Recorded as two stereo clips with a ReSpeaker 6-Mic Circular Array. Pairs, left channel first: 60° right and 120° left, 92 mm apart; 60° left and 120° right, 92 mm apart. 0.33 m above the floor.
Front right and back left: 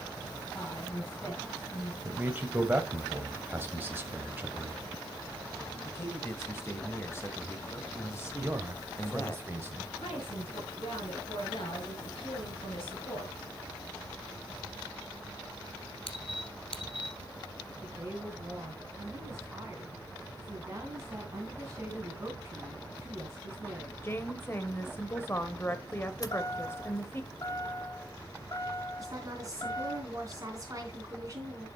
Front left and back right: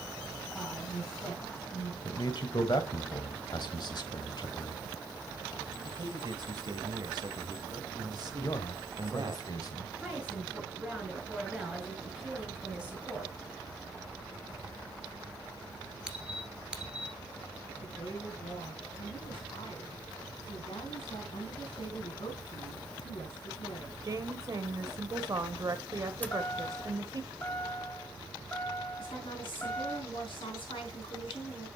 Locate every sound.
0.5 s a woman speaking: 10° right, 3 m
2.0 s a man speaking: 60° left, 1.3 m
5.8 s a man speaking: 110° right, 1.3 m
8.4 s a man speaking: 70° left, 1.2 m
10.0 s a woman speaking: 40° right, 4.5 m
16.1 s a squeak: 40° right, 1.4 m
17.8 s a woman speaking: 65° left, 3.5 m
24.0 s a woman speaking: 105° right, 1.0 m
26.2 s a chime: 10° right, 0.5 m
29.0 s a woman speaking: 70° left, 3 m